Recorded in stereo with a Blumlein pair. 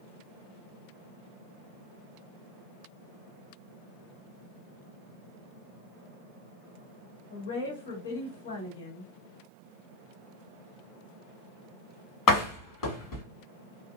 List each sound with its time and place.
7.3 s a woman speaking: 60° left, 1.1 m
12.3 s a door slam: 30° left, 1.4 m